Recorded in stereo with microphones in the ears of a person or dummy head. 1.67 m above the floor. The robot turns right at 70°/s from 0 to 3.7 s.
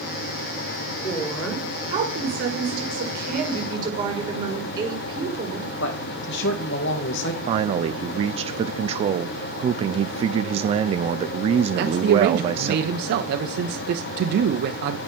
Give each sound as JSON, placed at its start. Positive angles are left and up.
{"t": 1.0, "sound": "a woman speaking", "azimuth_deg": 155, "distance_m": 6.5}
{"t": 5.8, "sound": "a man speaking", "side_deg": 65, "distance_m": 2.0}
{"t": 7.5, "sound": "a man speaking", "side_deg": -40, "distance_m": 0.6}
{"t": 11.8, "sound": "a man speaking", "side_deg": -50, "distance_m": 1.2}